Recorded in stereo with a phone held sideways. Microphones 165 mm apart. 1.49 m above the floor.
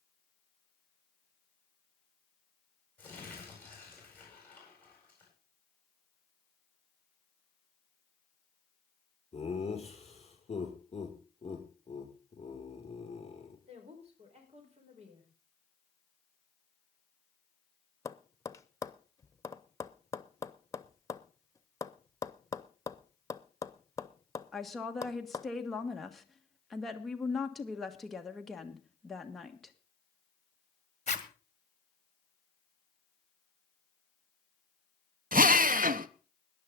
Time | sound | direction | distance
3.0 | crumpling | 10° left (ahead or behind) | 8.5 m
9.3 | laughter | 35° left (ahead or behind) | 5.5 m
13.7 | a woman speaking | 40° right (ahead or behind) | 4.5 m
18.1 | tapping | 20° left (ahead or behind) | 0.7 m
24.5 | a woman speaking | centre (ahead or behind) | 1.4 m
31.1 | a zipper | 45° left (ahead or behind) | 1.4 m
35.3 | a drill | 60° right (ahead or behind) | 0.6 m